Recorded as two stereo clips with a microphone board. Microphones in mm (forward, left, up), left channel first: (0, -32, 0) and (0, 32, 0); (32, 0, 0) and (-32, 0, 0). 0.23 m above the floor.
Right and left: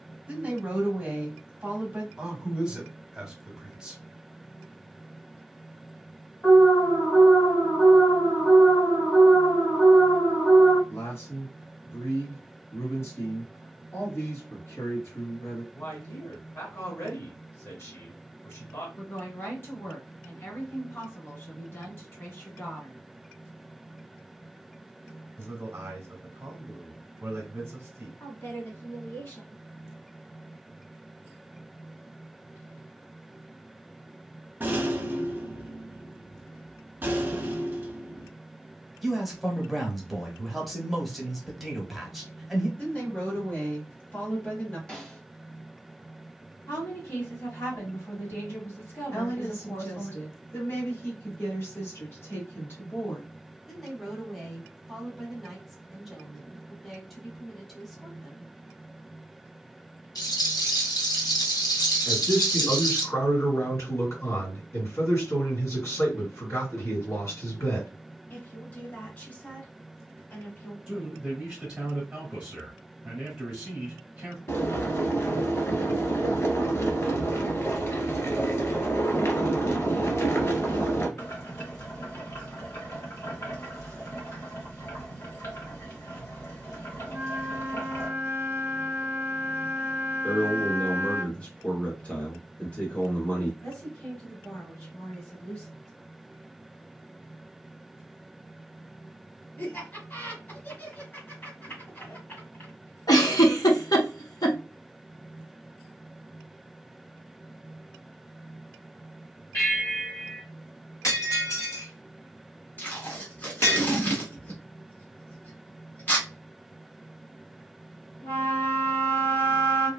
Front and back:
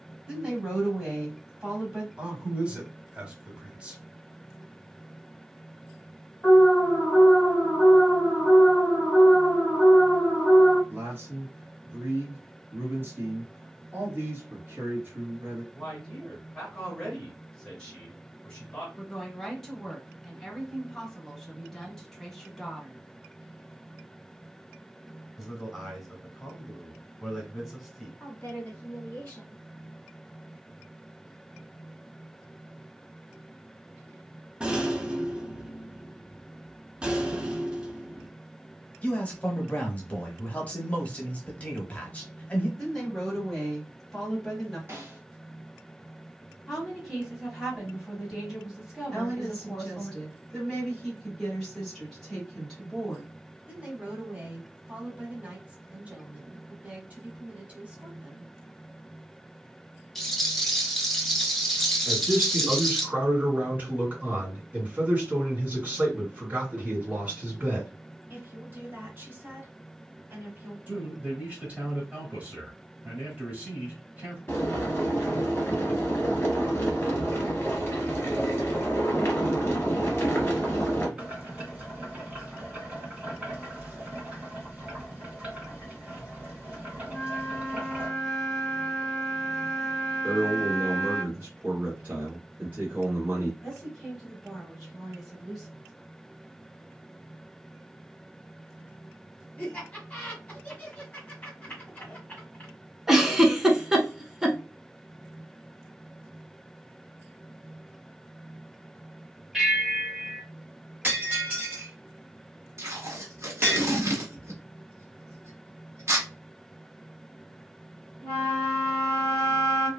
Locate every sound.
0.3 s a woman speaking: 125° left, 1.3 m
2.2 s a man speaking: 145° left, 1.0 m
6.4 s an alarm: 80° right, 2.0 m
10.9 s a man speaking: 130° right, 1.7 m
15.7 s a man speaking: 75° right, 1.8 m
19.0 s a woman speaking: 75° right, 1.1 m
25.4 s a man speaking: 85° left, 1.1 m
28.2 s a woman speaking: 55° right, 1.4 m
34.6 s a rattle: 115° left, 0.6 m
39.0 s a man speaking: 5° left, 1.0 m
42.8 s a woman speaking: 70° right, 1.6 m
44.9 s a snare drum: 165° right, 1.2 m
46.7 s a woman speaking: 100° right, 1.8 m
49.1 s a woman speaking: 80° right, 1.8 m
53.7 s a woman speaking: 175° left, 1.1 m
60.1 s a rattle: 85° right, 0.9 m
62.0 s a man speaking: 120° right, 2 m
68.3 s a woman speaking: 140° right, 1.4 m
70.9 s a man speaking: 155° left, 1.4 m
74.5 s boiling: 50° right, 1.2 m
81.2 s boiling: 110° right, 2.5 m
87.1 s a flute: 80° left, 0.9 m
90.2 s a man speaking: 145° right, 1.1 m
93.6 s a woman speaking: 90° right, 1.4 m
99.6 s laughter: 55° right, 1.8 m
103.1 s a giggle: 95° right, 0.7 m
109.5 s a bell: 95° right, 1.4 m
111.0 s breaking glass: 125° right, 1.6 m
112.8 s tape being pulled: 150° right, 1.2 m
118.2 s a flute: 55° right, 2 m